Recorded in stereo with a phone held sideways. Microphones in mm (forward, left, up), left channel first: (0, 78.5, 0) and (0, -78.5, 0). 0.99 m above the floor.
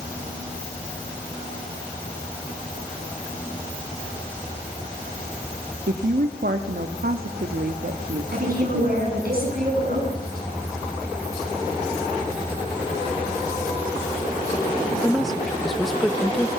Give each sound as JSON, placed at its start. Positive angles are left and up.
{"t": 5.9, "sound": "a woman speaking", "side_deg": -65, "distance_m": 1.6}
{"t": 8.3, "sound": "a woman speaking", "side_deg": -65, "distance_m": 7.5}
{"t": 15.0, "sound": "a woman speaking", "side_deg": 0, "distance_m": 1.0}